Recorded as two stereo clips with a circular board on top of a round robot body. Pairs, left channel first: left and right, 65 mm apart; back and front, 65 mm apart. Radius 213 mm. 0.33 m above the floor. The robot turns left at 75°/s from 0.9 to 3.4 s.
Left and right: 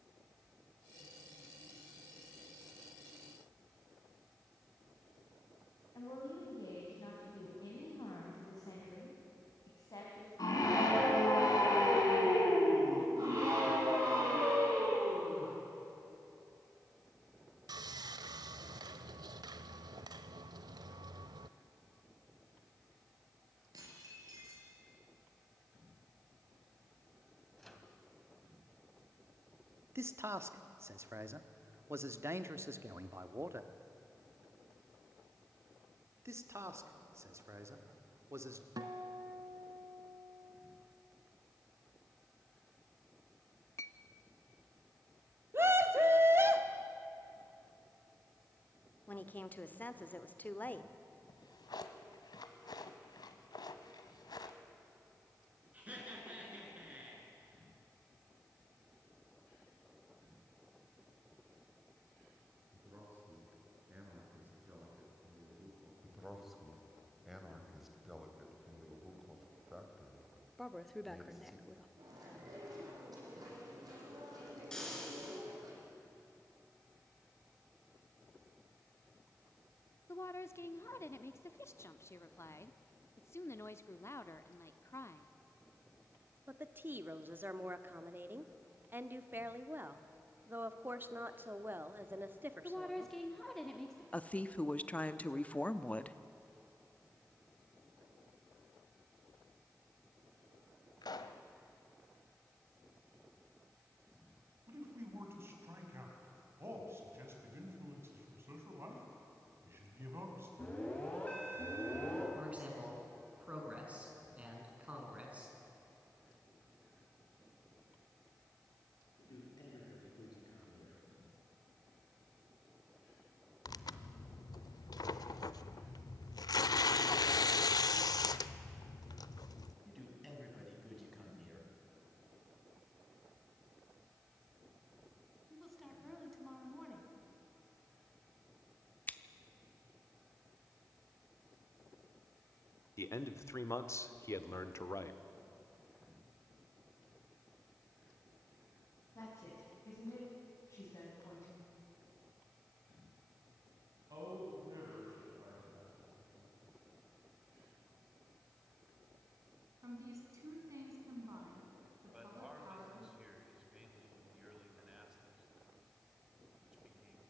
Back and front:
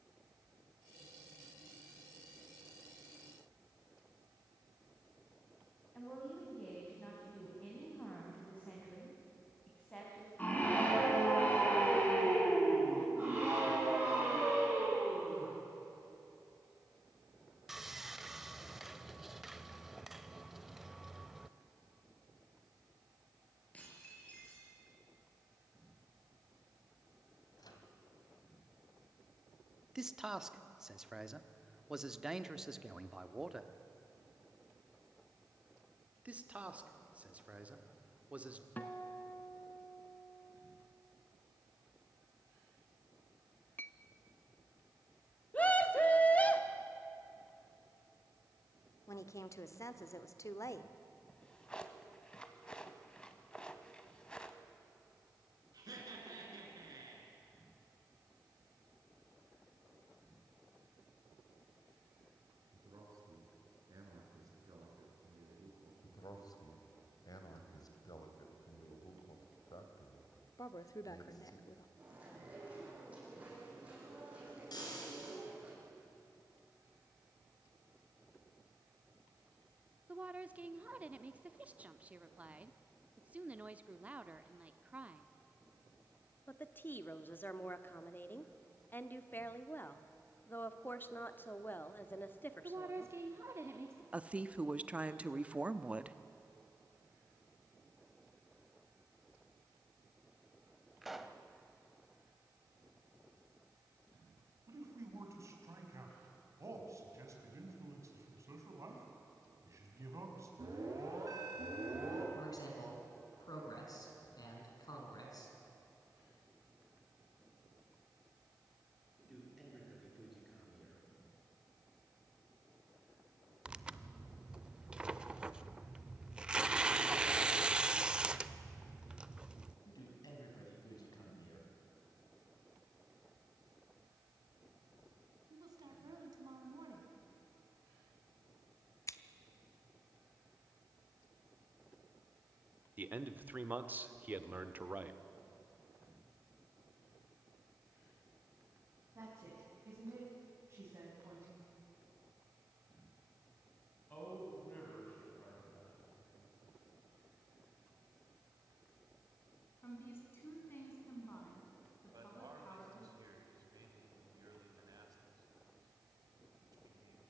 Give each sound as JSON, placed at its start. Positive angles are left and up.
{"t": 6.0, "sound": "a woman speaking", "azimuth_deg": 110, "distance_m": 4.0}
{"t": 10.4, "sound": "a scream", "azimuth_deg": 115, "distance_m": 5.5}
{"t": 13.2, "sound": "a scream", "azimuth_deg": -80, "distance_m": 8.0}
{"t": 17.7, "sound": "sawing", "azimuth_deg": -85, "distance_m": 0.5}
{"t": 23.7, "sound": "dishes clattering", "azimuth_deg": -110, "distance_m": 7.5}
{"t": 27.6, "sound": "a microwave", "azimuth_deg": 175, "distance_m": 2.5}
{"t": 29.9, "sound": "a man speaking", "azimuth_deg": -80, "distance_m": 1.5}
{"t": 36.2, "sound": "a man speaking", "azimuth_deg": -65, "distance_m": 2.0}
{"t": 38.8, "sound": "a guitar", "azimuth_deg": -115, "distance_m": 1.5}
{"t": 43.8, "sound": "a clink", "azimuth_deg": 125, "distance_m": 0.9}
{"t": 45.5, "sound": "a scream", "azimuth_deg": -120, "distance_m": 1.9}
{"t": 49.1, "sound": "a woman speaking", "azimuth_deg": 150, "distance_m": 1.4}
{"t": 51.3, "sound": "a drawer", "azimuth_deg": 105, "distance_m": 1.1}
{"t": 55.7, "sound": "laughter", "azimuth_deg": -20, "distance_m": 6.0}
{"t": 62.7, "sound": "a man speaking", "azimuth_deg": -25, "distance_m": 6.5}
{"t": 66.0, "sound": "a man speaking", "azimuth_deg": -175, "distance_m": 3.0}
{"t": 70.6, "sound": "a woman speaking", "azimuth_deg": 180, "distance_m": 1.5}
{"t": 72.0, "sound": "chewing", "azimuth_deg": -70, "distance_m": 8.0}
{"t": 74.7, "sound": "frying", "azimuth_deg": 170, "distance_m": 5.5}
{"t": 80.1, "sound": "a woman speaking", "azimuth_deg": 60, "distance_m": 1.1}
{"t": 86.5, "sound": "a woman speaking", "azimuth_deg": -135, "distance_m": 1.5}
{"t": 92.6, "sound": "a woman speaking", "azimuth_deg": 10, "distance_m": 1.8}
{"t": 94.1, "sound": "a woman speaking", "azimuth_deg": 50, "distance_m": 1.3}
{"t": 101.0, "sound": "a pop", "azimuth_deg": 90, "distance_m": 1.2}
{"t": 104.7, "sound": "a man speaking", "azimuth_deg": -40, "distance_m": 5.0}
{"t": 110.6, "sound": "an alarm", "azimuth_deg": 20, "distance_m": 6.0}
{"t": 112.3, "sound": "a man speaking", "azimuth_deg": -160, "distance_m": 5.5}
{"t": 119.2, "sound": "a man speaking", "azimuth_deg": 90, "distance_m": 8.5}
{"t": 123.7, "sound": "tearing paper", "azimuth_deg": 75, "distance_m": 0.6}
{"t": 129.8, "sound": "a man speaking", "azimuth_deg": 180, "distance_m": 5.5}
{"t": 135.5, "sound": "a woman speaking", "azimuth_deg": 5, "distance_m": 4.0}
{"t": 139.1, "sound": "scissors", "azimuth_deg": 155, "distance_m": 1.0}
{"t": 143.0, "sound": "a man speaking", "azimuth_deg": 60, "distance_m": 1.5}
{"t": 149.2, "sound": "a woman speaking", "azimuth_deg": 45, "distance_m": 5.0}
{"t": 154.1, "sound": "a man speaking", "azimuth_deg": -115, "distance_m": 5.0}
{"t": 159.8, "sound": "a woman speaking", "azimuth_deg": -125, "distance_m": 6.0}
{"t": 162.1, "sound": "a man speaking", "azimuth_deg": -10, "distance_m": 4.5}